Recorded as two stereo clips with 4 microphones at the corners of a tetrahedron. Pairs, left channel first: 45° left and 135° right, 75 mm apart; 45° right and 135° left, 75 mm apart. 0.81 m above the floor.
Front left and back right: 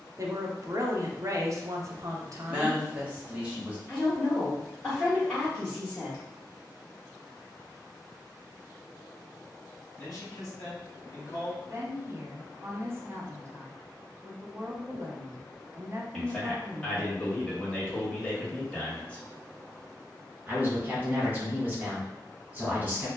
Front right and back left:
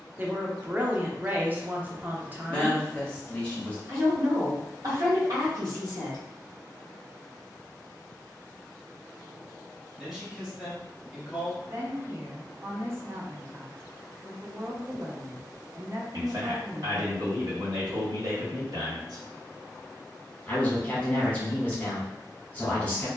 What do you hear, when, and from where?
0.2 s a woman speaking: 165° right, 0.6 m
2.5 s a woman speaking: 95° right, 1.0 m
3.9 s a woman speaking: 130° left, 1.2 m
10.0 s a man speaking: 60° left, 1.3 m
11.6 s a woman speaking: 175° left, 0.6 m
16.1 s a man speaking: 120° left, 1.2 m
20.5 s a man speaking: 100° right, 1.1 m